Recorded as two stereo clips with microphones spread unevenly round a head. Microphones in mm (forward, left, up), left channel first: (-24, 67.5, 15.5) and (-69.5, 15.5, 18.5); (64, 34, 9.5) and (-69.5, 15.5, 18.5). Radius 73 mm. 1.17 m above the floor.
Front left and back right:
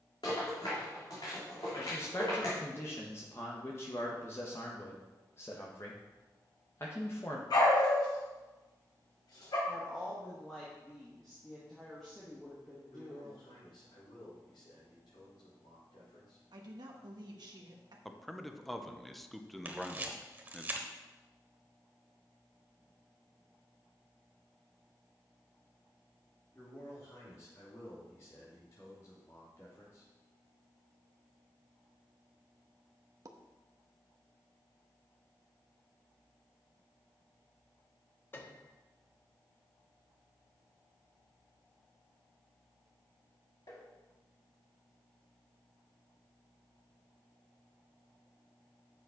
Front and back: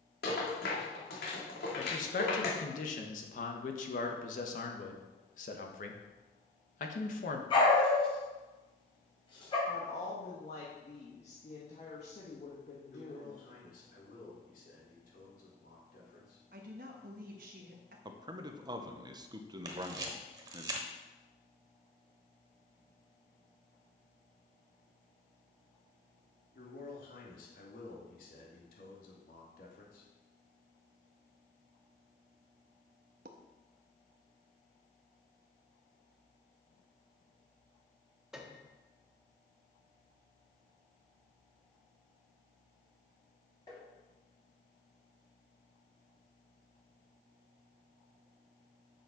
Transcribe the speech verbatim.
"With respect to the conditions upon which you are to possess Arnwood," said Humphrey, "I can inform—" Had all been like these, the entire city would have been doomed. "Your Royal Highness, I will," he said, in tones of mock deference. I do not believe she had... A primitive oven is scooped in the ground. And "Your Royal Highness, I will," he said, in tones of mock deference.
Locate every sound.
0.2 s a rattle: 5° right, 2 m
1.8 s a man speaking: 15° right, 1.3 m
7.5 s a dog barking: 60° left, 3 m
9.7 s a woman speaking: 40° right, 1.2 m
12.9 s a man speaking: 20° left, 4.5 m
16.5 s a woman speaking: 140° right, 1.1 m
18.1 s a man speaking: 135° left, 1.0 m
19.6 s a camera shutter: 155° right, 1.0 m
26.6 s a man speaking: 15° right, 2.5 m
33.2 s a pop: 160° right, 0.9 m
38.3 s a piano: 105° left, 1.1 m
43.7 s tapping: 70° left, 4.5 m